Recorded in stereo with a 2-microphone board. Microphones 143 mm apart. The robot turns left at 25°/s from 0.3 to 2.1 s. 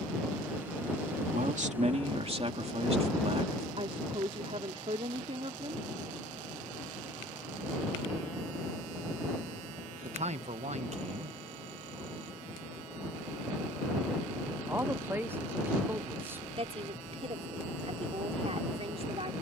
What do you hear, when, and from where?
1.3 s a man speaking: 65° right (ahead or behind); by 3.7 s 45° right (ahead or behind)
3.8 s a woman speaking: 45° right (ahead or behind)
10.0 s a man speaking: 50° right (ahead or behind)
14.7 s a man speaking: 15° right (ahead or behind)
16.6 s a woman speaking: 45° right (ahead or behind)